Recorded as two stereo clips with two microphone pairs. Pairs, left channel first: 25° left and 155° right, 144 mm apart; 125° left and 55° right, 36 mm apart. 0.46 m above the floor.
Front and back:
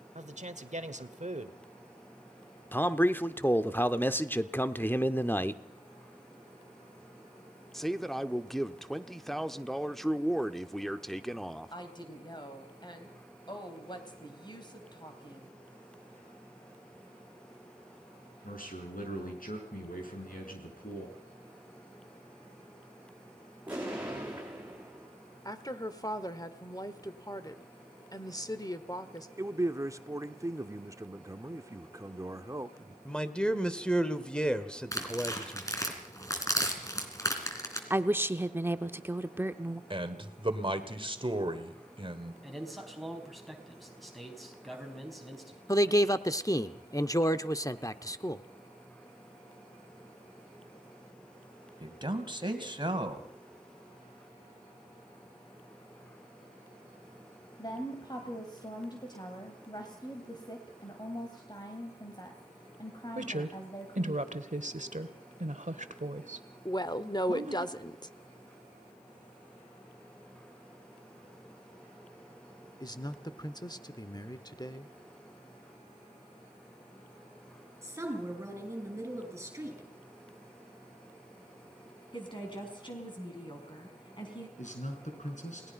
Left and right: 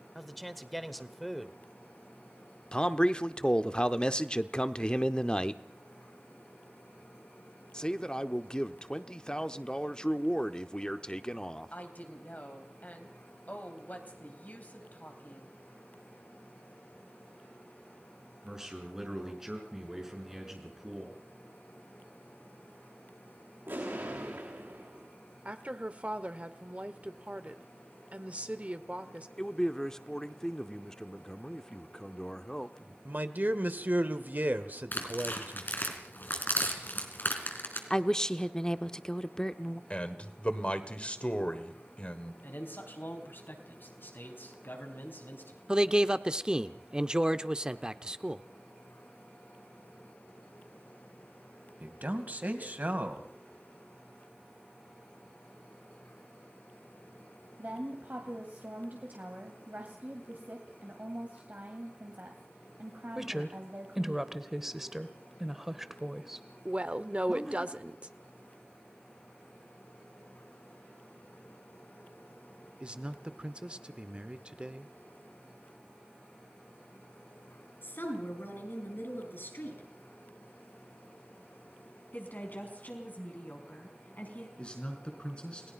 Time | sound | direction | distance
0.1 | a man speaking | 155° right | 1.3 m
2.7 | a man speaking | 90° left | 0.8 m
7.7 | a man speaking | 110° left | 0.8 m
11.7 | a woman speaking | 85° left | 3.5 m
18.4 | a man speaking | 15° left | 6 m
23.7 | an explosion | 70° right | 7 m
25.4 | a woman speaking | 25° right | 1.3 m
29.4 | a man speaking | 170° left | 0.8 m
33.0 | a man speaking | 55° right | 1.3 m
34.9 | tearing paper | 95° left | 3 m
37.9 | a woman speaking | 155° left | 0.7 m
39.9 | a man speaking | 165° left | 1.8 m
42.4 | a man speaking | 115° left | 4 m
45.7 | a man speaking | 15° right | 0.8 m
51.8 | a man speaking | 100° right | 2.5 m
57.6 | a woman speaking | 30° right | 2.5 m
63.1 | a woman speaking | 140° right | 1.6 m
66.7 | a woman speaking | 20° right | 0.9 m
72.8 | a man speaking | 15° right | 0.9 m
77.8 | a woman speaking | 135° left | 6 m
82.1 | a woman speaking | 85° left | 4.5 m
84.6 | a man speaking | 60° left | 4.5 m